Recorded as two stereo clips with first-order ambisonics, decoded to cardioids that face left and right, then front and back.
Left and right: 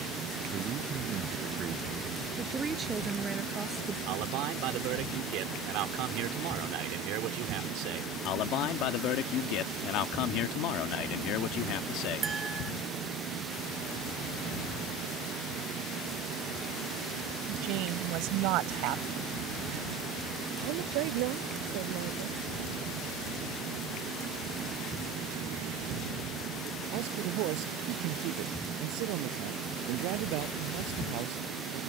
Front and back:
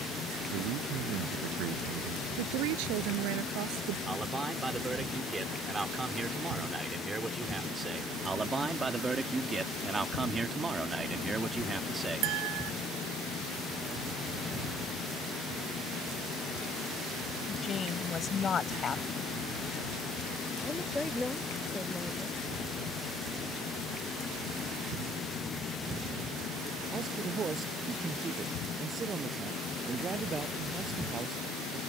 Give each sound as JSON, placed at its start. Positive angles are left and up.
{"t": 0.5, "sound": "a man speaking", "azimuth_deg": -145}
{"t": 2.4, "sound": "a woman speaking", "azimuth_deg": -165}
{"t": 4.1, "sound": "a man speaking", "azimuth_deg": -105}
{"t": 8.2, "sound": "a man speaking", "azimuth_deg": 105}
{"t": 12.2, "sound": "a clink", "azimuth_deg": -160}
{"t": 17.5, "sound": "a woman speaking", "azimuth_deg": -65}
{"t": 20.6, "sound": "a woman speaking", "azimuth_deg": -80}
{"t": 26.9, "sound": "a man speaking", "azimuth_deg": -110}